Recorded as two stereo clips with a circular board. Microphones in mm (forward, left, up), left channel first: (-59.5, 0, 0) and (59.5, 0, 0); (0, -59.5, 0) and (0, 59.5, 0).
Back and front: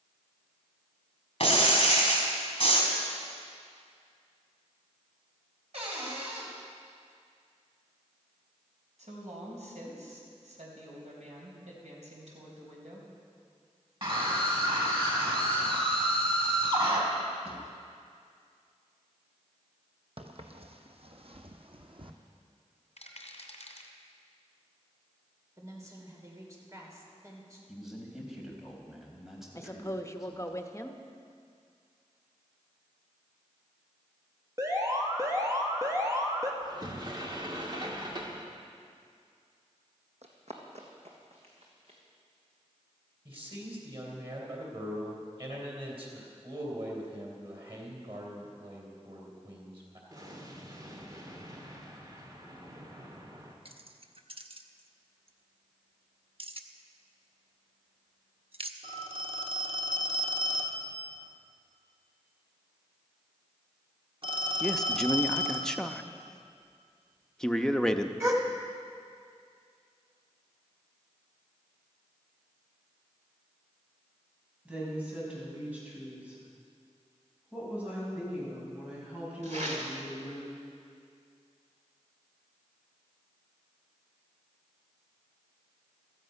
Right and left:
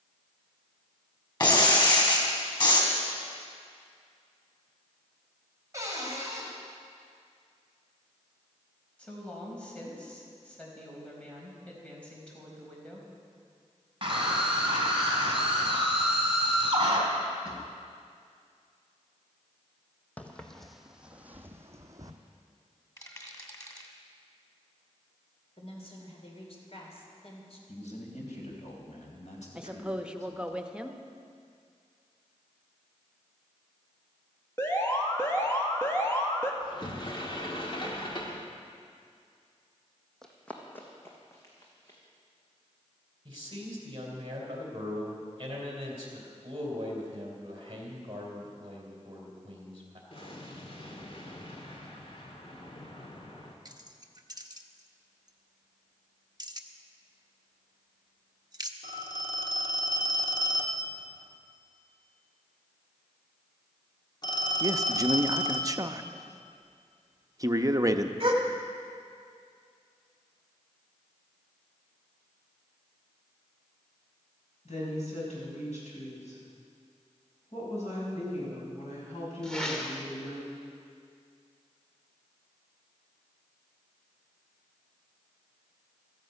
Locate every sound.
1.4 s breaking glass: 140° right, 3.5 m
5.7 s a cupboard door: 25° left, 3.5 m
9.0 s a woman speaking: 10° right, 4 m
14.0 s a scream: 45° left, 4 m
17.4 s a drawer: 35° right, 2.5 m
20.2 s footsteps: 15° right, 1.3 m; by 22.1 s 35° left, 1.5 m
23.0 s a rattle: 155° right, 2 m
25.6 s a woman speaking: 60° right, 3 m
27.7 s a man speaking: 85° right, 3.5 m
29.6 s a woman speaking: 160° left, 0.9 m
34.6 s an alarm: 40° right, 1.8 m
36.6 s a sliding door: 45° right, 1.8 m
40.2 s running footsteps: 5° right, 2.0 m; by 42.0 s 30° right, 4 m
43.2 s a man speaking: 40° left, 3.5 m
50.1 s an explosion: 55° right, 2.0 m
53.6 s keys jangling: 35° left, 0.8 m
58.8 s a phone ringing: 40° right, 1.3 m
64.6 s a man speaking: 100° left, 0.7 m
68.2 s a gasp: 60° left, 1.7 m
74.7 s a woman speaking: 80° right, 6.5 m
79.4 s a whoosh: 5° right, 1.8 m